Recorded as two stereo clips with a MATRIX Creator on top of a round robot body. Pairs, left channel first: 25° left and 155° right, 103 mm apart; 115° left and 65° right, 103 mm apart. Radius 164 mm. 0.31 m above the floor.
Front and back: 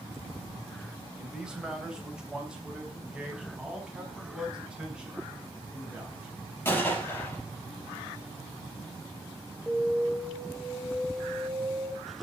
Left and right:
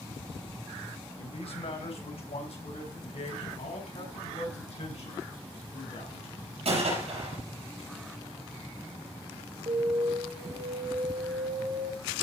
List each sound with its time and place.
1.2 s a man speaking: 120° left, 3 m
6.7 s a gunshot: 45° right, 5.5 m
9.7 s an alarm: 75° right, 3.5 m